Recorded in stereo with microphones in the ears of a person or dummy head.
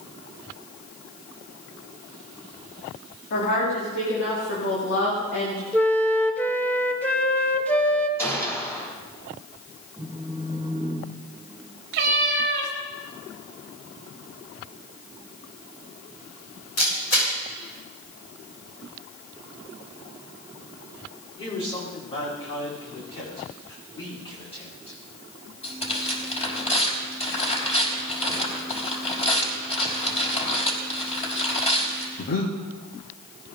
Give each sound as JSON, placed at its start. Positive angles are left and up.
{"t": 3.3, "sound": "a woman speaking", "side_deg": 50, "distance_m": 4.0}
{"t": 5.7, "sound": "a flute", "side_deg": 15, "distance_m": 1.2}
{"t": 8.2, "sound": "a gunshot", "side_deg": 20, "distance_m": 3.0}
{"t": 10.0, "sound": "a phone buzzing", "side_deg": -15, "distance_m": 1.4}
{"t": 11.9, "sound": "a cat meowing", "side_deg": -50, "distance_m": 1.2}
{"t": 16.8, "sound": "a camera shutter", "side_deg": 35, "distance_m": 8.0}
{"t": 21.4, "sound": "a man speaking", "side_deg": 25, "distance_m": 5.5}
{"t": 25.6, "sound": "tearing paper", "side_deg": 45, "distance_m": 5.0}
{"t": 32.2, "sound": "breathing", "side_deg": 40, "distance_m": 1.4}